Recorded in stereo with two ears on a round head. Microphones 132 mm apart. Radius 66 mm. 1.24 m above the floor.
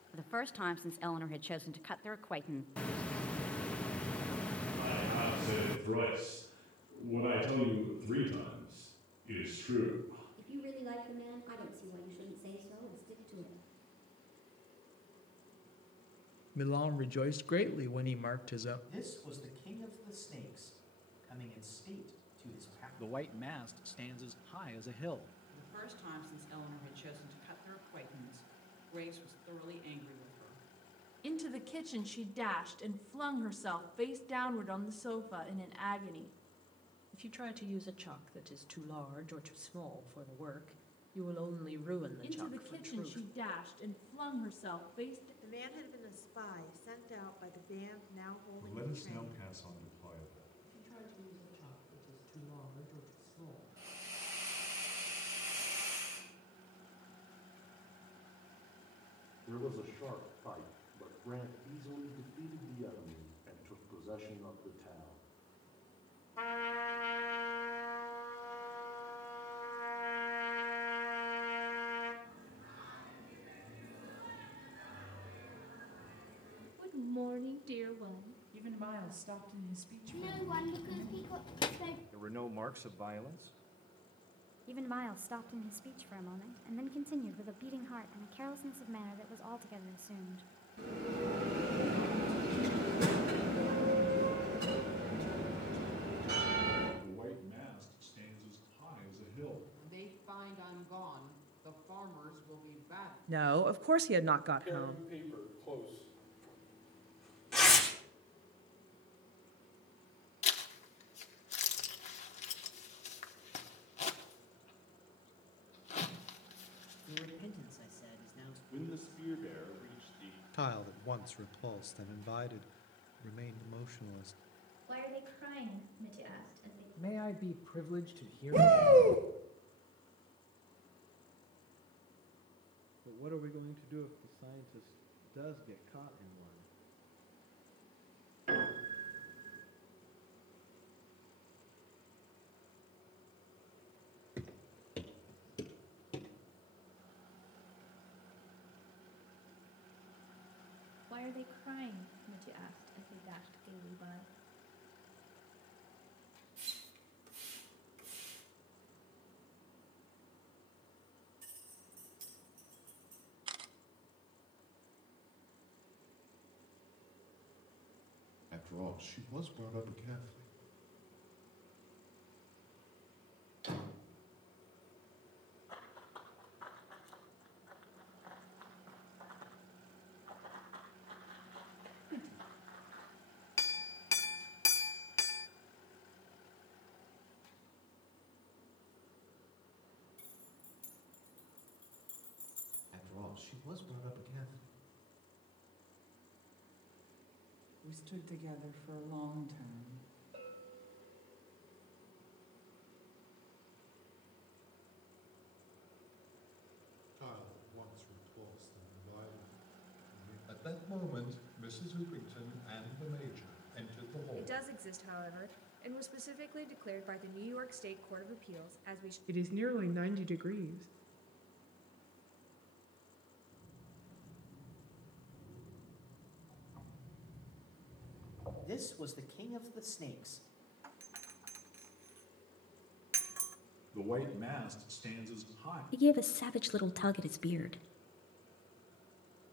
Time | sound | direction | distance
0.1 | a woman speaking | 10° left (ahead or behind) | 0.5 m
2.8 | a hiss | 10° left (ahead or behind) | 0.9 m
4.8 | a man speaking | 65° right (ahead or behind) | 9 m
10.4 | a woman speaking | 55° right (ahead or behind) | 3 m
16.6 | a man speaking | 65° left (ahead or behind) | 0.6 m
18.9 | a man speaking | 5° left (ahead or behind) | 8.5 m
23.0 | a man speaking | 10° left (ahead or behind) | 0.5 m
25.5 | a woman speaking | 70° right (ahead or behind) | 3 m
31.2 | a woman speaking | centre (ahead or behind) | 1.5 m
37.1 | a woman speaking | 5° right (ahead or behind) | 1.3 m
42.2 | a woman speaking | 40° left (ahead or behind) | 1.1 m
45.4 | a woman speaking | 70° left (ahead or behind) | 1.4 m
48.6 | a man speaking | 20° left (ahead or behind) | 3.5 m
50.6 | a woman speaking | 25° left (ahead or behind) | 3.5 m
53.8 | a hiss | 25° right (ahead or behind) | 4.5 m
59.5 | a man speaking | 5° right (ahead or behind) | 3 m
66.4 | a trumpet | 20° left (ahead or behind) | 2.5 m
72.2 | singing | 85° right | 6 m
76.8 | a woman speaking | 80° right | 1.7 m
78.5 | a woman speaking | 60° right (ahead or behind) | 2.5 m
80.1 | a child speaking | 30° left (ahead or behind) | 0.9 m
82.1 | a man speaking | 15° right (ahead or behind) | 0.8 m
84.7 | a woman speaking | 10° right (ahead or behind) | 0.7 m
90.8 | a bell | 70° right (ahead or behind) | 8 m
97.0 | a man speaking | 45° right (ahead or behind) | 9.5 m
99.8 | a woman speaking | 25° right (ahead or behind) | 4 m
103.3 | a woman speaking | 75° right (ahead or behind) | 0.5 m
104.7 | tearing paper | 5° left (ahead or behind) | 3.5 m
110.4 | a zipper | 45° left (ahead or behind) | 1.0 m
117.1 | a man speaking | 25° left (ahead or behind) | 1.6 m
118.7 | a man speaking | 10° right (ahead or behind) | 5.5 m
120.5 | a man speaking | 70° left (ahead or behind) | 0.6 m
124.9 | a woman speaking | 85° right | 6.5 m
127.0 | a man speaking | 30° left (ahead or behind) | 0.9 m
128.5 | a shout | 55° right (ahead or behind) | 1.2 m
133.1 | a man speaking | 65° right (ahead or behind) | 0.7 m
138.5 | a piano | 55° right (ahead or behind) | 9.5 m
144.4 | footsteps | 15° right (ahead or behind) | 1.2 m
151.1 | a woman speaking | 35° right (ahead or behind) | 1.5 m
156.6 | a splash | 50° right (ahead or behind) | 3 m
161.4 | keys jangling | 65° right (ahead or behind) | 8 m
163.5 | a camera shutter | 35° right (ahead or behind) | 0.5 m
168.5 | a man speaking | 50° right (ahead or behind) | 2.5 m
173.6 | a door slam | 50° right (ahead or behind) | 3 m
175.7 | running footsteps | 15° left (ahead or behind) | 3.5 m
182.1 | a woman speaking | 75° right (ahead or behind) | 0.9 m
183.6 | a clink | 20° left (ahead or behind) | 0.5 m
190.2 | keys jangling | 10° left (ahead or behind) | 5.5 m
192.9 | a man speaking | 35° right (ahead or behind) | 3.5 m
197.8 | a woman speaking | 40° right (ahead or behind) | 2 m
200.3 | a bell | 45° right (ahead or behind) | 3.5 m
207.2 | a man speaking | 85° right | 3.5 m
210.5 | a man speaking | 10° left (ahead or behind) | 5.5 m
214.4 | a woman speaking | 70° right (ahead or behind) | 1.0 m
219.3 | a woman speaking | 70° right (ahead or behind) | 0.7 m
223.5 | breathing | 5° right (ahead or behind) | 8.5 m
228.7 | a man speaking | 20° left (ahead or behind) | 2 m
230.8 | a doorbell | 15° right (ahead or behind) | 0.6 m
233.9 | a man speaking | 25° right (ahead or behind) | 3.5 m
235.9 | a woman speaking | 70° left (ahead or behind) | 0.5 m